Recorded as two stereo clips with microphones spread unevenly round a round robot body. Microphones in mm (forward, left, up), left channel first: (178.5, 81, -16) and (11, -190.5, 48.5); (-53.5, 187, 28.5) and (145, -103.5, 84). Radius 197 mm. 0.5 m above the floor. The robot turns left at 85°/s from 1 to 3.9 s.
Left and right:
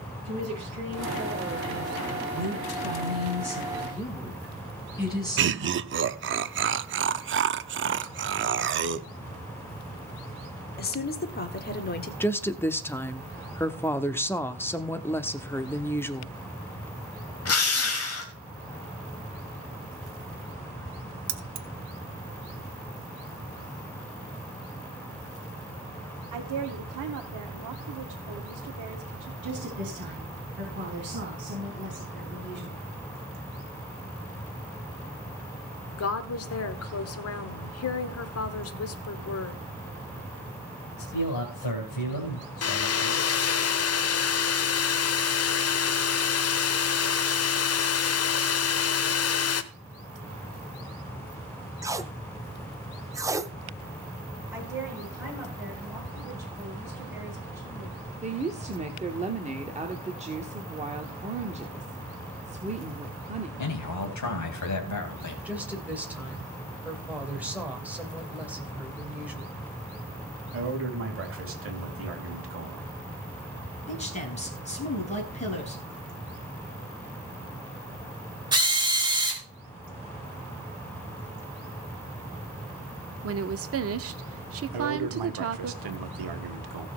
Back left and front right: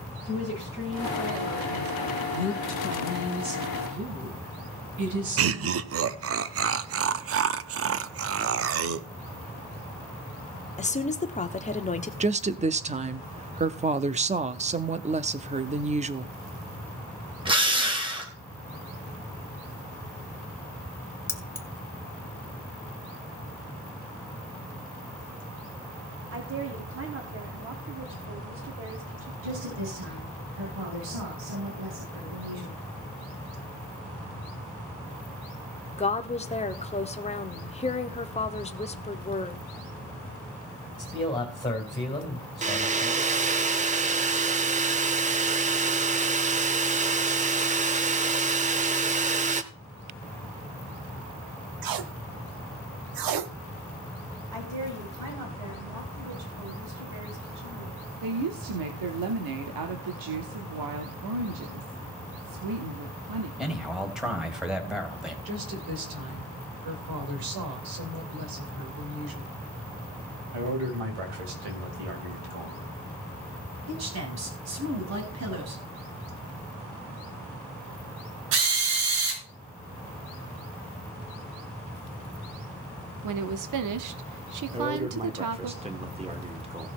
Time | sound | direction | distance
0.2 | a woman speaking | 160° right | 9.5 m
2.3 | a woman speaking | 120° left | 5 m
5.4 | laughter | 80° right | 0.7 m
10.8 | a woman speaking | 75° left | 1.2 m
12.2 | a woman speaking | 15° left | 0.7 m
17.4 | a drill | 25° left | 3 m
21.3 | keys jangling | 170° right | 0.8 m
26.3 | a woman speaking | 110° right | 1.2 m
29.4 | a woman speaking | 65° right | 4.5 m
36.0 | a woman speaking | 60° left | 1.0 m
41.0 | a man speaking | 50° left | 3.5 m
42.6 | a hair dryer | 15° left | 0.9 m
51.8 | tape being pulled | 35° right | 0.9 m
54.5 | a woman speaking | 40° right | 9.5 m
58.2 | a woman speaking | 45° right | 1.3 m
63.6 | a man speaking | 35° left | 2.5 m
65.5 | a woman speaking | 30° right | 3 m
70.5 | a man speaking | 70° right | 3.5 m
73.9 | a man speaking | 10° right | 4.5 m
78.5 | a drill | 45° right | 3.5 m
83.2 | a woman speaking | 80° right | 0.9 m
84.7 | a man speaking | 135° right | 1.3 m